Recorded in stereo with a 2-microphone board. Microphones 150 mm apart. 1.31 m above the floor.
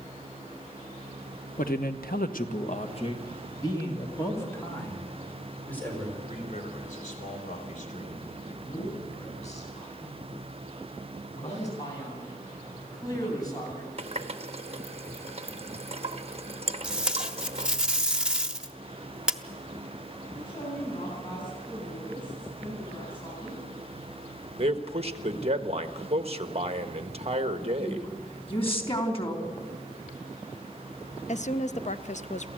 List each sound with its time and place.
1.6 s a man speaking: 65° left (ahead or behind), 1.2 m; by 6.2 s 10° left (ahead or behind), 5 m
6.3 s a man speaking: 60° left (ahead or behind), 4.5 m
8.6 s a man speaking: 50° left (ahead or behind), 9 m
11.8 s a man speaking: 25° left (ahead or behind), 9 m
14.0 s a running tap: 40° right (ahead or behind), 1.0 m
16.8 s tape being pulled: 5° right (ahead or behind), 0.9 m
20.3 s a woman speaking: 35° left (ahead or behind), 9 m
24.6 s a man speaking: 40° right (ahead or behind), 1.3 m
27.8 s a woman speaking: 40° left (ahead or behind), 3 m
31.3 s a woman speaking: 50° left (ahead or behind), 0.6 m